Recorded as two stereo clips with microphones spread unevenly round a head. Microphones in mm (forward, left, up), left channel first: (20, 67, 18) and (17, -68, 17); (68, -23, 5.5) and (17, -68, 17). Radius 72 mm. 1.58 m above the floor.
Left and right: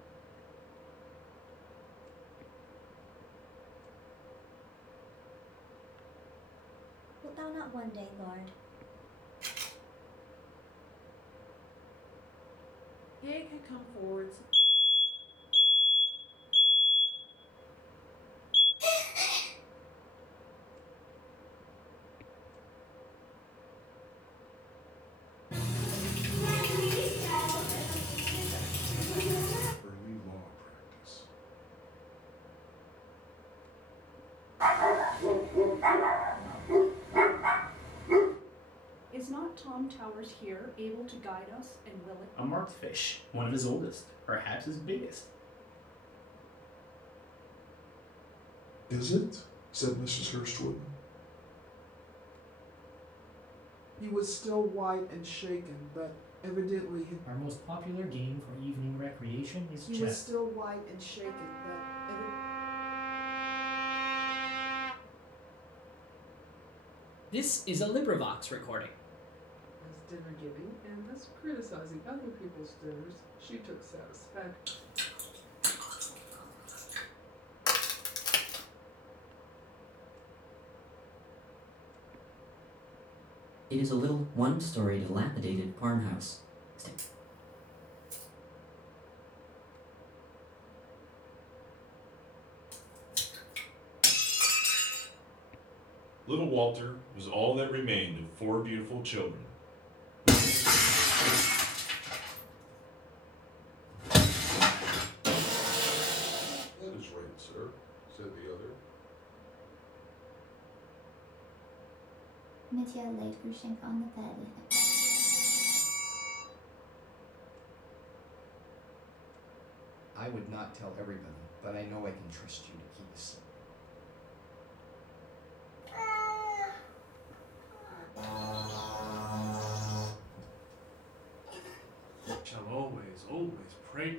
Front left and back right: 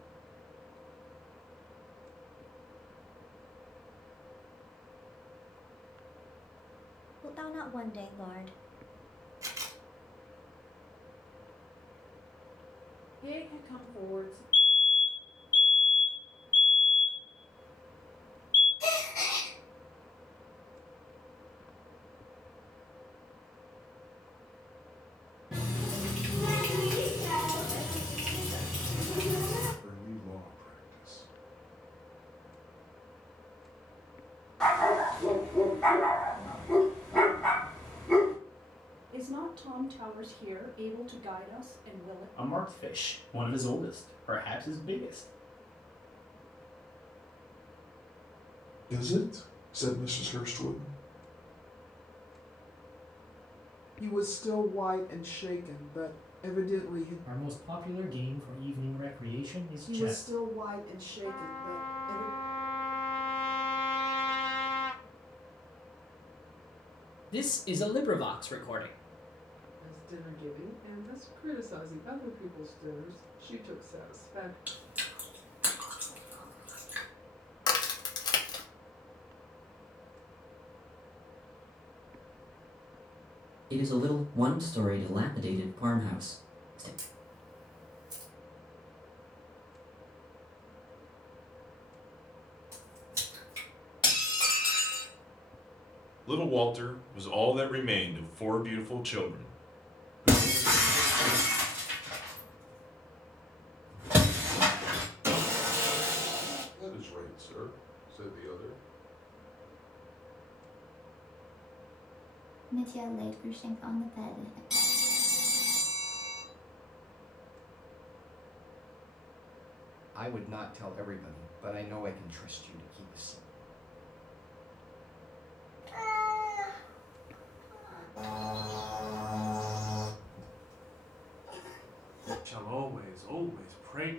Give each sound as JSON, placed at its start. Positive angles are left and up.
{"t": 7.2, "sound": "a woman speaking", "azimuth_deg": -35, "distance_m": 0.7}
{"t": 9.4, "sound": "a camera shutter", "azimuth_deg": -95, "distance_m": 0.6}
{"t": 13.2, "sound": "a woman speaking", "azimuth_deg": 105, "distance_m": 0.8}
{"t": 14.5, "sound": "a fire alarm", "azimuth_deg": 45, "distance_m": 1.6}
{"t": 18.8, "sound": "a gasp", "azimuth_deg": 85, "distance_m": 1.1}
{"t": 25.5, "sound": "a running tap", "azimuth_deg": 155, "distance_m": 0.7}
{"t": 29.8, "sound": "a man speaking", "azimuth_deg": 145, "distance_m": 0.8}
{"t": 34.6, "sound": "a dog barking", "azimuth_deg": -55, "distance_m": 1.1}
{"t": 39.1, "sound": "a woman speaking", "azimuth_deg": -170, "distance_m": 0.8}
{"t": 42.4, "sound": "a man speaking", "azimuth_deg": 70, "distance_m": 1.1}
{"t": 48.9, "sound": "a man speaking", "azimuth_deg": 120, "distance_m": 0.8}
{"t": 54.0, "sound": "a woman speaking", "azimuth_deg": -15, "distance_m": 0.5}
{"t": 57.2, "sound": "a man speaking", "azimuth_deg": -140, "distance_m": 1.4}
{"t": 59.9, "sound": "a woman speaking", "azimuth_deg": -155, "distance_m": 0.9}
{"t": 61.2, "sound": "a trumpet", "azimuth_deg": -170, "distance_m": 0.8}
{"t": 67.3, "sound": "a man speaking", "azimuth_deg": 40, "distance_m": 0.7}
{"t": 69.8, "sound": "a woman speaking", "azimuth_deg": -170, "distance_m": 0.8}
{"t": 74.7, "sound": "chewing", "azimuth_deg": -100, "distance_m": 1.2}
{"t": 77.7, "sound": "a crack", "azimuth_deg": 30, "distance_m": 0.6}
{"t": 83.7, "sound": "a man speaking", "azimuth_deg": -160, "distance_m": 1.2}
{"t": 87.0, "sound": "a camera shutter", "azimuth_deg": -125, "distance_m": 1.1}
{"t": 92.7, "sound": "a crack", "azimuth_deg": 165, "distance_m": 1.1}
{"t": 94.0, "sound": "dishes clattering", "azimuth_deg": 70, "distance_m": 1.3}
{"t": 96.3, "sound": "a man speaking", "azimuth_deg": -55, "distance_m": 0.9}
{"t": 100.3, "sound": "breaking glass", "azimuth_deg": 175, "distance_m": 1.2}
{"t": 105.2, "sound": "sawing", "azimuth_deg": -140, "distance_m": 0.6}
{"t": 106.8, "sound": "a man speaking", "azimuth_deg": 135, "distance_m": 1.4}
{"t": 112.7, "sound": "a woman speaking", "azimuth_deg": -25, "distance_m": 1.7}
{"t": 114.7, "sound": "a phone ringing", "azimuth_deg": 160, "distance_m": 0.7}
{"t": 120.2, "sound": "a man speaking", "azimuth_deg": -80, "distance_m": 0.8}
{"t": 125.8, "sound": "a cat meowing", "azimuth_deg": 140, "distance_m": 2.0}
{"t": 128.2, "sound": "a bird", "azimuth_deg": 130, "distance_m": 0.9}
{"t": 130.2, "sound": "a toilet flushing", "azimuth_deg": 80, "distance_m": 0.6}
{"t": 132.4, "sound": "a man speaking", "azimuth_deg": -115, "distance_m": 0.7}